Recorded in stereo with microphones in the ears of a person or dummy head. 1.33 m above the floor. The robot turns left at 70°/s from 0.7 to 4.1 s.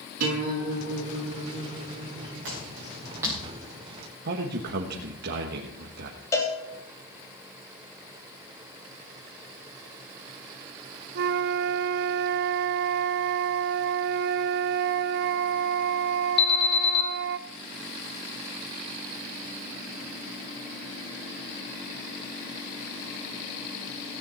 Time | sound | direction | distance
0.2 | a guitar | 50° right | 6.5 m
2.5 | footsteps | 65° right (ahead or behind) | 7.5 m
4.2 | a man speaking | 55° right (ahead or behind) | 1.3 m
6.3 | a cowbell | 15° left (ahead or behind) | 3 m
11.2 | a flute | 55° right (ahead or behind) | 0.5 m
16.4 | an alarm | 30° left (ahead or behind) | 1.7 m